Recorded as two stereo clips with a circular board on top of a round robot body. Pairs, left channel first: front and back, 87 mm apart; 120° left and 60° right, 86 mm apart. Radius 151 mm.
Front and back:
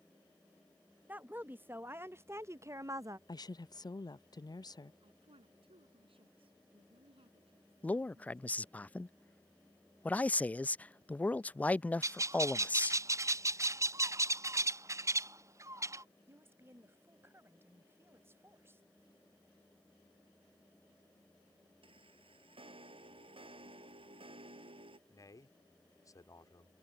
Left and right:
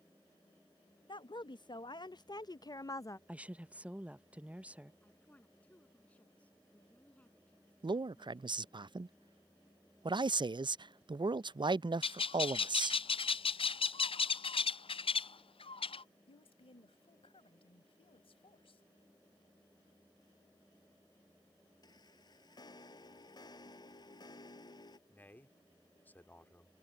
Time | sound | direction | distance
1.1 | a woman speaking | 110° left | ?
3.3 | a woman speaking | 10° left | ?
5.0 | a woman speaking | 165° right | ?
7.8 | a man speaking | 75° right | ?
12.0 | a bird | 125° left | ?
16.3 | a woman speaking | 115° left | ?
21.8 | a chime | 160° left | ?
25.1 | a man speaking | 50° left | ?